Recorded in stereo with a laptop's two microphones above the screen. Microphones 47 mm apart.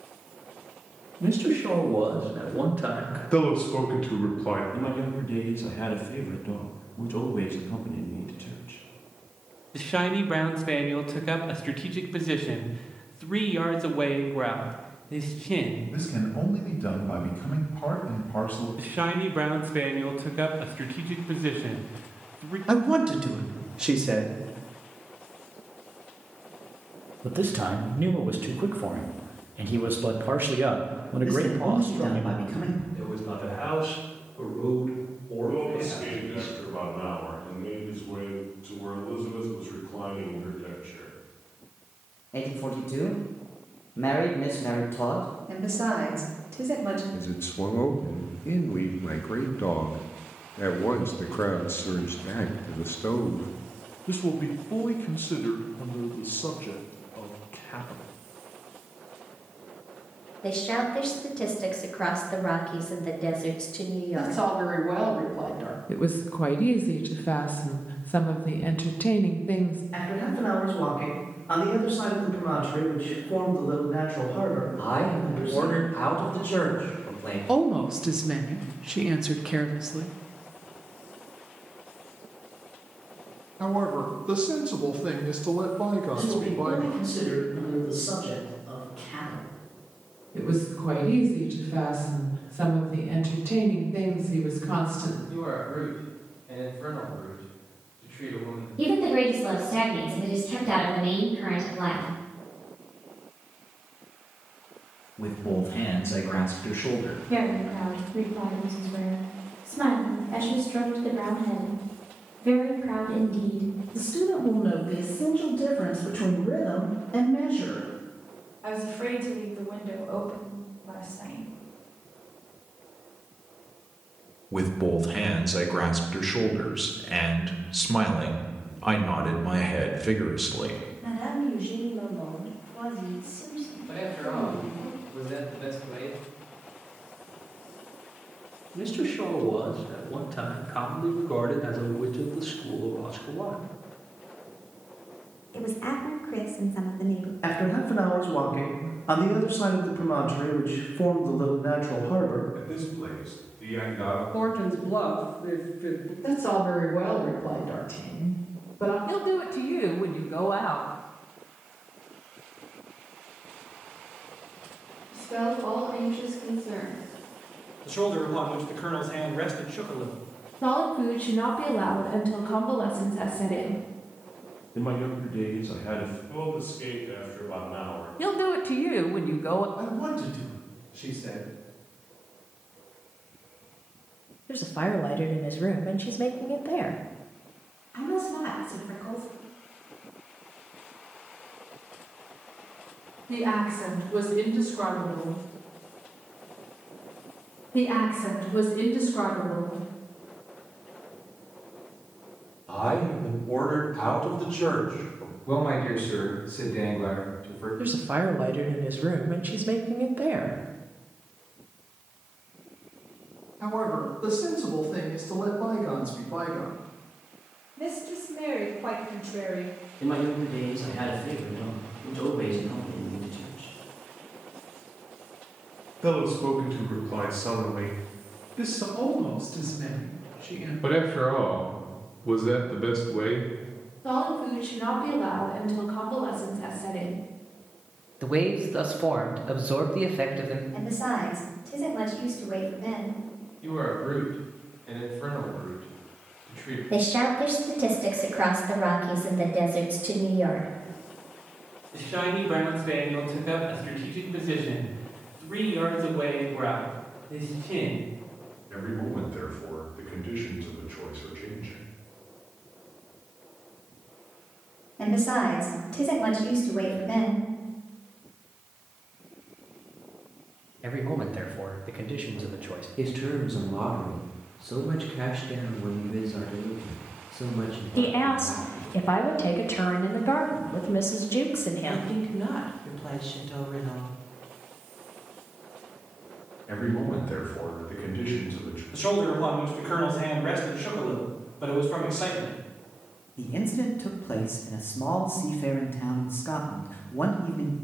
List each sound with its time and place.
1.2 s a man speaking: 80° right, 1.2 m; by 3.2 s 35° right (ahead or behind), 1.5 m
3.3 s a man speaking: 20° left (ahead or behind), 0.7 m
4.7 s a man speaking: 60° left (ahead or behind), 1.3 m
9.7 s a man speaking: 15° left (ahead or behind), 0.8 m
15.9 s a man speaking: 45° left (ahead or behind), 1.1 m
18.8 s a man speaking: 45° right (ahead or behind), 0.6 m
22.7 s a man speaking: 15° right (ahead or behind), 1.0 m
27.2 s a man speaking: 50° right (ahead or behind), 0.7 m
31.2 s a man speaking: 20° left (ahead or behind), 0.9 m
32.9 s a man speaking: 10° right (ahead or behind), 3.5 m
35.5 s a man speaking: 45° right (ahead or behind), 3 m
42.3 s a man speaking: 60° left (ahead or behind), 0.5 m
45.5 s a woman speaking: 80° right, 1.6 m
47.1 s a man speaking: 65° left (ahead or behind), 0.7 m
54.1 s a man speaking: 45° left (ahead or behind), 0.6 m
60.4 s a woman speaking: 15° left (ahead or behind), 0.9 m
64.2 s a woman speaking: 10° right (ahead or behind), 1.7 m
65.9 s a woman speaking: 40° left (ahead or behind), 0.6 m
69.9 s a man speaking: 40° left (ahead or behind), 2.5 m
74.8 s a man speaking: 35° left (ahead or behind), 2 m
77.5 s a woman speaking: 15° right (ahead or behind), 0.5 m
83.6 s a woman speaking: 25° right (ahead or behind), 0.6 m
86.1 s a man speaking: 5° left (ahead or behind), 2 m
90.3 s a woman speaking: 65° right (ahead or behind), 2.5 m
95.3 s a man speaking: 15° right (ahead or behind), 2.5 m
98.8 s a woman speaking: 15° right (ahead or behind), 1.8 m
105.2 s a man speaking: 65° left (ahead or behind), 0.7 m
107.3 s a woman speaking: 65° right (ahead or behind), 2.5 m
113.9 s a woman speaking: 30° left (ahead or behind), 0.7 m
118.6 s a woman speaking: 55° right (ahead or behind), 3.5 m
124.5 s a man speaking: centre (ahead or behind), 1.1 m
131.0 s a woman speaking: 40° right (ahead or behind), 2.5 m
133.9 s a man speaking: 5° right (ahead or behind), 3 m
138.7 s a man speaking: centre (ahead or behind), 1.1 m
145.5 s a woman speaking: 70° left (ahead or behind), 1.1 m
147.4 s a man speaking: 60° left (ahead or behind), 1.0 m
152.5 s a man speaking: 10° left (ahead or behind), 2.5 m
154.3 s a woman speaking: 70° left (ahead or behind), 1.3 m
156.2 s a woman speaking: 65° left (ahead or behind), 2.5 m
159.1 s a woman speaking: 75° left (ahead or behind), 0.6 m
165.1 s a woman speaking: 55° right (ahead or behind), 3.5 m
167.8 s a man speaking: 10° left (ahead or behind), 1.1 m
170.6 s a woman speaking: 30° left (ahead or behind), 0.7 m
174.8 s a man speaking: 50° left (ahead or behind), 0.6 m
176.3 s a man speaking: 45° left (ahead or behind), 2 m
178.2 s a woman speaking: 50° left (ahead or behind), 0.7 m
179.8 s a man speaking: 35° right (ahead or behind), 3.5 m
184.5 s a woman speaking: 45° left (ahead or behind), 0.5 m
187.9 s a woman speaking: 75° left (ahead or behind), 2.5 m
193.3 s a woman speaking: 55° right (ahead or behind), 2 m
197.7 s a woman speaking: 50° left (ahead or behind), 1.7 m
202.7 s a man speaking: 15° left (ahead or behind), 1.7 m
205.5 s a man speaking: 30° left (ahead or behind), 2.5 m
207.8 s a woman speaking: 45° right (ahead or behind), 0.7 m
213.6 s a woman speaking: 35° right (ahead or behind), 2.5 m
217.8 s a woman speaking: 65° right (ahead or behind), 1.0 m
220.0 s a man speaking: 5° left (ahead or behind), 2.5 m
226.0 s a man speaking: 75° right (ahead or behind), 1.1 m
228.9 s a woman speaking: 65° right (ahead or behind), 3 m
230.8 s a man speaking: 5° left (ahead or behind), 0.7 m
234.0 s a woman speaking: 20° left (ahead or behind), 1.9 m
238.2 s a man speaking: 30° right (ahead or behind), 0.8 m
240.7 s a woman speaking: 10° right (ahead or behind), 3.5 m
243.6 s a man speaking: 5° right (ahead or behind), 1.6 m
246.9 s a woman speaking: 45° right (ahead or behind), 1.3 m
251.9 s a man speaking: 60° right (ahead or behind), 2.5 m
258.7 s a man speaking: 45° right (ahead or behind), 2.5 m
265.0 s a woman speaking: 20° left (ahead or behind), 2.0 m
270.8 s a man speaking: 30° right (ahead or behind), 0.8 m
273.0 s a man speaking: 10° right (ahead or behind), 0.7 m
278.0 s a woman speaking: 65° left (ahead or behind), 0.8 m
281.9 s a woman speaking: 5° left (ahead or behind), 0.9 m
286.7 s a man speaking: 45° left (ahead or behind), 1.6 m
288.9 s a man speaking: 10° left (ahead or behind), 2.5 m
293.4 s a man speaking: 55° left (ahead or behind), 0.9 m